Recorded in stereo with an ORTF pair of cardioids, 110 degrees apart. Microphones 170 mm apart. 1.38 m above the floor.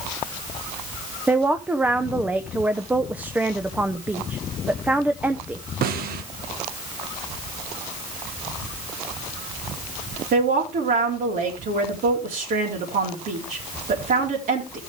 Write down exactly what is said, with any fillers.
They walked around the lake to where the boat was stranded upon the beach, but found it empty. They walked around the lake to where the boat was stranded upon the beach, but found it empty.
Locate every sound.
1.3 s a woman speaking: 10° right, 0.8 m
5.8 s a snare drum: 60° right, 1.4 m
10.3 s a woman speaking: 55° right, 3.5 m